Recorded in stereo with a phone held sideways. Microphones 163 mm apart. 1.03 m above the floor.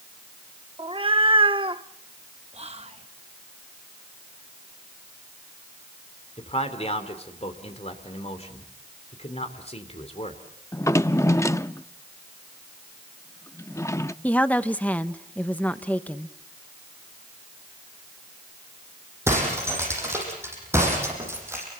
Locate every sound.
0.8 s a cat meowing: 35° right (ahead or behind), 0.6 m
2.5 s whispering: 40° right (ahead or behind), 1.0 m
6.4 s a man speaking: 45° left (ahead or behind), 3 m
10.7 s a drawer: 20° left (ahead or behind), 0.5 m
14.2 s a woman speaking: 10° left (ahead or behind), 1.0 m
19.3 s breaking glass: 15° right (ahead or behind), 8 m